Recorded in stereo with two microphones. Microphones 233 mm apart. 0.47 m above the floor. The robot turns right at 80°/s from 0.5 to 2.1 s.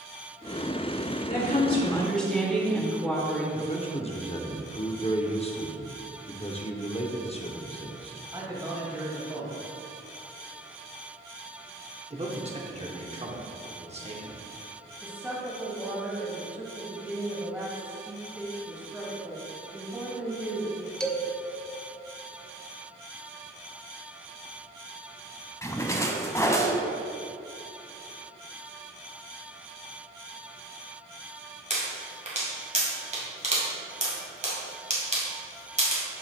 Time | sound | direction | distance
1.3 | a woman speaking | 105° left | 1.7 m
3.5 | a man speaking | 25° left (ahead or behind) | 0.8 m
8.3 | a man speaking | 15° right (ahead or behind) | 2.5 m
12.1 | a man speaking | 30° right (ahead or behind) | 1.0 m
15.0 | a woman speaking | 10° right (ahead or behind) | 2.5 m
21.0 | a man speaking | 5° left (ahead or behind) | 1.0 m
25.6 | a splash | 15° left (ahead or behind) | 0.7 m
31.7 | a pop | 30° right (ahead or behind) | 2.0 m